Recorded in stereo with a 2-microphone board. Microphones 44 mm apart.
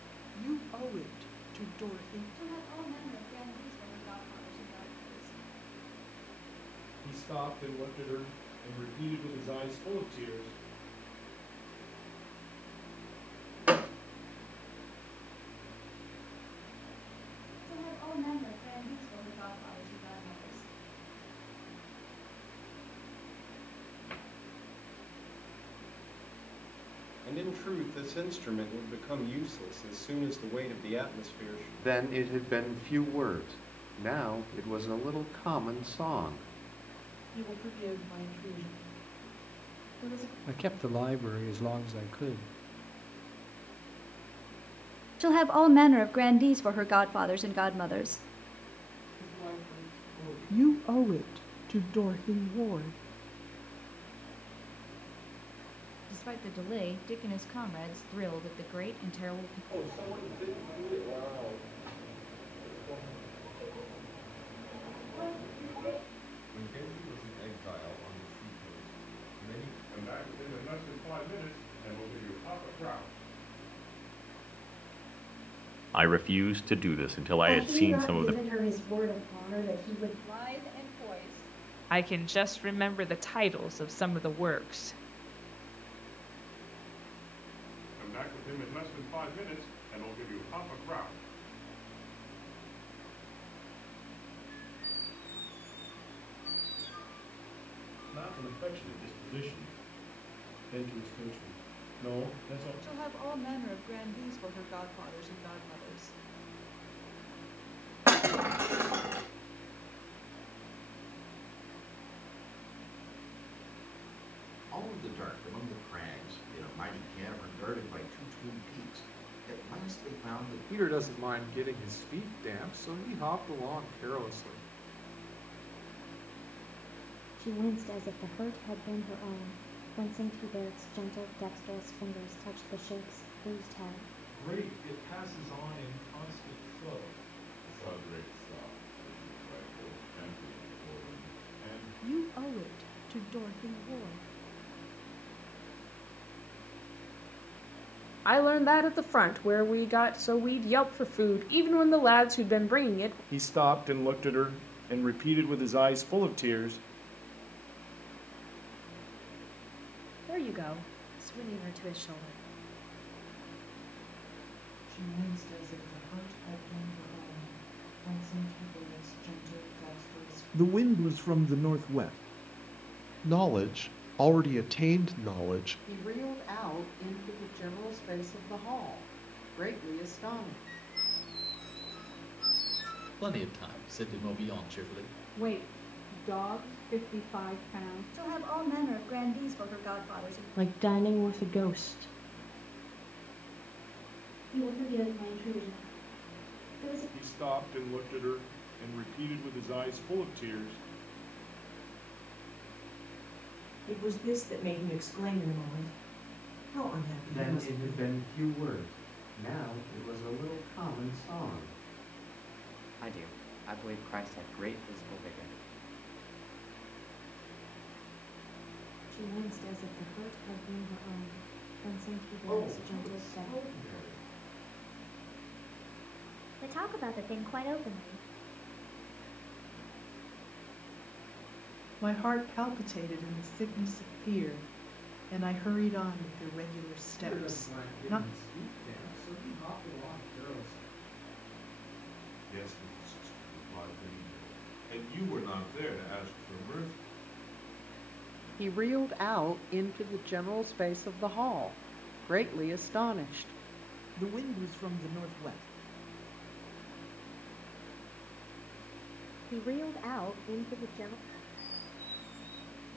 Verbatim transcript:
You owe it to Dorothy. To let all men in the families where her godfather's a dark place. He stopped and looked at her and repeated with his eyes full of tears, to let all men in the families where her godfathers and godmothers. And in truth, this instrument would become useless as soon as the weight of the atmosphere. Then it had been few words. Now it was a little common song. You will forgive my intrusion. There was a... I kept the library as long as I could. She'll have all manner of grandees for her godfathers and godmothers. You owe it to Dorothy Ward. Despite the delay, Dick and his comrades thrilled at the great and terrible... Oh, someone didn't do it. Wow. When Genji was in exile on the seacoast, many... Come back within less than five minutes, and we'll give you half a crown. I refused to do this until I had seen some of the... given her his word of honor that he would... Lithe and poised. I can just remember the titles of some of the works. Come back with him in less than five minutes, and we'll give you half a crown. Not an affectionate disposition. Then to his coachman. No, that's all. She'll have all manner of grandees for her godfathers and godmothers. All in the dark, among the crags, in a mighty cavern guarded by two twin peaks, at last they found that Peter doesn't mind getting his feet damp, so he hopped along carelessly. She winced as if the hurt had been her own, when Saint Hubert's gentle, dexterous fingers touched the Sheik's bruised head. Great, it passes on in constant flow. I saw a great sob as he trifled gently before them, and... You owe it to Dorothy Ward. I learned that at the front, where we got so we'd yelp for food, even when the lads who'd been bringing it... He stopped and looked at her, and repeated with his eyes full of tears, There you go, swinging her to his shoulder. She winced as if the hurt had been her own, when Saint Hubert's gentle, dexterous... The wind was from the northwest. Knowledge, already attained knowledge... He reeled out into the general space of the hall, greatly astonished. Plenty of time, said de Maubillon cheerfully. Wait. Dogs, fifty-five pounds. She'll have all manner of grandees for her godfathers. Like dining with a ghost. You will forgive my intrusion. There was a... He stopped and looked at her, and repeated with his eyes full of tears. It was this that made him exclaim in a moment, How unhappy. Then it had been few words. Now it was a little common song. I do. I believe Christ had great physical vigor. She winced as if the hurt had been her own, when Saint Hubert's oh, gentle step. They talk about the thing quite openly. My heart palpitated in the thickness of fear, and I hurried on with irregular steps. Not his feet damp, so he hopped along carelessly. Yes, little sister, replied Benito, and you were not there to ask for mercy. He reeled out into the general space of the hall, greatly astonished. The wind was from the northwest. He reeled out into the general...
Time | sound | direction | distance
0.3 | a woman speaking | 5° right (ahead or behind) | 1.2 m
2.4 | a woman speaking | centre (ahead or behind) | 6 m
7.0 | a man speaking | 10° right (ahead or behind) | 3.5 m
13.7 | a gunshot | 35° right (ahead or behind) | 0.9 m
17.7 | a woman speaking | 80° left | 6.5 m
24.1 | a cupboard door | 40° left (ahead or behind) | 2.5 m
27.2 | a man speaking | 15° right (ahead or behind) | 2.5 m
31.8 | a man speaking | 30° right (ahead or behind) | 1.2 m
37.3 | a woman speaking | 50° left (ahead or behind) | 3 m
40.5 | a man speaking | 10° right (ahead or behind) | 0.7 m
45.2 | a woman speaking | 25° right (ahead or behind) | 0.7 m
49.2 | a woman speaking | 50° left (ahead or behind) | 6.5 m
50.5 | a woman speaking | 5° left (ahead or behind) | 0.6 m
56.1 | a woman speaking | 30° left (ahead or behind) | 1.1 m
59.7 | a microwave | 50° right (ahead or behind) | 4.5 m
66.5 | a man speaking | 20° left (ahead or behind) | 7.5 m
69.9 | a man speaking | 75° left (ahead or behind) | 7.5 m
75.9 | a man speaking | 30° right (ahead or behind) | 0.6 m
77.5 | a woman speaking | centre (ahead or behind) | 5.5 m
80.2 | a woman speaking | 40° right (ahead or behind) | 3 m
81.9 | a woman speaking | centre (ahead or behind) | 0.5 m
88.0 | a man speaking | 40° left (ahead or behind) | 4 m
94.5 | a squeak | 60° left (ahead or behind) | 1.7 m
98.1 | a man speaking | 25° right (ahead or behind) | 3 m
102.8 | a woman speaking | 5° right (ahead or behind) | 1.8 m
108.1 | breaking glass | 70° right (ahead or behind) | 3 m
114.7 | a man speaking | 5° left (ahead or behind) | 5 m
120.7 | a man speaking | 60° right (ahead or behind) | 1.4 m
127.4 | a woman speaking | 55° left (ahead or behind) | 0.8 m
134.3 | a man speaking | 70° left (ahead or behind) | 5 m
137.6 | a man speaking | 70° left (ahead or behind) | 9.5 m
142.0 | a woman speaking | 10° right (ahead or behind) | 0.7 m
148.2 | a woman speaking | 85° left | 0.7 m
153.3 | a man speaking | 75° right (ahead or behind) | 0.8 m
160.3 | a woman speaking | 25° right (ahead or behind) | 1.2 m
164.9 | a woman speaking | 90° left | 5 m
170.5 | a man speaking | 75° right (ahead or behind) | 0.5 m
173.2 | a man speaking | 10° left (ahead or behind) | 0.6 m
175.9 | a woman speaking | 80° left | 2 m
180.7 | a squeak | 5° left (ahead or behind) | 1.3 m
183.2 | a man speaking | 5° left (ahead or behind) | 1.9 m
185.4 | a woman speaking | 45° left (ahead or behind) | 1.7 m
188.1 | a woman speaking | 80° right | 3.5 m
190.6 | a woman speaking | 45° left (ahead or behind) | 0.7 m
194.5 | a woman speaking | 75° left (ahead or behind) | 8.5 m
197.1 | a man speaking | 40° right (ahead or behind) | 1.4 m
203.9 | a woman speaking | 70° left (ahead or behind) | 8.5 m
207.3 | a man speaking | 90° left | 7 m
213.0 | a man speaking | 5° right (ahead or behind) | 1.5 m
219.1 | a woman speaking | 60° left (ahead or behind) | 3 m
222.5 | a man speaking | 80° left | 8.5 m
226.6 | a woman speaking | 45° right (ahead or behind) | 1.2 m
232.0 | a woman speaking | 25° left (ahead or behind) | 1.5 m
237.2 | a man speaking | 80° left | 8 m
242.5 | a man speaking | 70° left (ahead or behind) | 4.5 m
248.6 | a woman speaking | 40° right (ahead or behind) | 0.7 m
254.2 | a man speaking | 80° right | 0.9 m
259.5 | a woman speaking | 45° left (ahead or behind) | 0.6 m
261.3 | a squeak | 60° left (ahead or behind) | 9 m